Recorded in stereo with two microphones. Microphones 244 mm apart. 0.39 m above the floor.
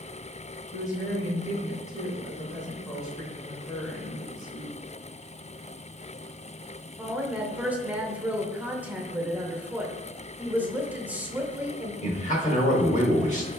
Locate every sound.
0.7 s a woman speaking: 15° left (ahead or behind), 1.3 m
7.0 s a woman speaking: 5° right (ahead or behind), 0.8 m
12.0 s a man speaking: 30° left (ahead or behind), 0.9 m